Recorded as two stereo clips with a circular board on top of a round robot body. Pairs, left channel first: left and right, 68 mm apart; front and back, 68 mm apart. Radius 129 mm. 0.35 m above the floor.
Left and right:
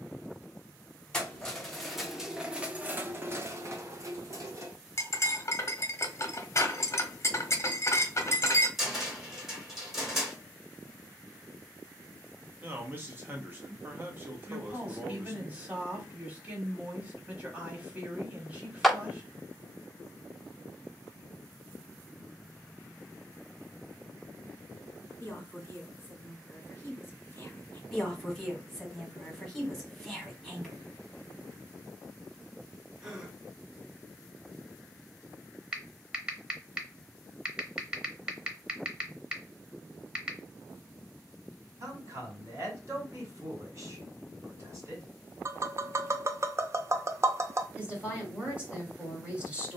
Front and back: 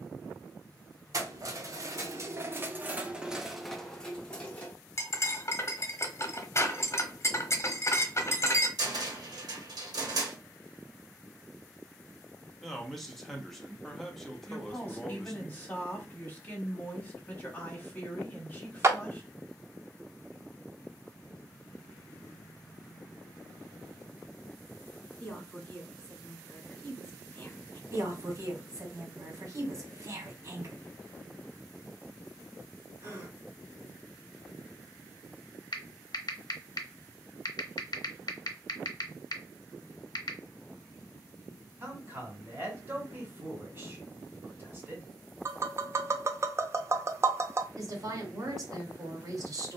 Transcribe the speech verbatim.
Now, Missus Henderson, perhaps you'll tell your us pulse what all even this and soft, your skin moist, but your eye fiery and cheek flushed. Be off with you, said the Emperor, for he was very angry. Be off with you, said the Emperor, for he was very angry. Come, come, Ned, don't be foolish, protested. His defiant words, therefore, raised a storm.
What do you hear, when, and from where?
1.1 s keys jangling: 165° left, 1.3 m; by 4.8 s 65° right, 1.3 m
5.0 s cutlery clinking: 40° left, 1.0 m
8.8 s a cupboard door: 175° right, 1.4 m
12.6 s a man speaking: 80° right, 0.9 m
14.5 s a woman speaking: 40° right, 1.7 m
18.8 s a clap: 175° left, 0.7 m
25.2 s a woman speaking: 60° left, 1.4 m
27.9 s a woman speaking: 175° left, 1.9 m
33.0 s a gasp: 160° right, 1.4 m
35.7 s typing on a keyboard: 15° right, 0.8 m
41.8 s a man speaking: 130° right, 2 m
45.5 s tapping: 135° right, 0.6 m
47.8 s a woman speaking: 160° right, 1.6 m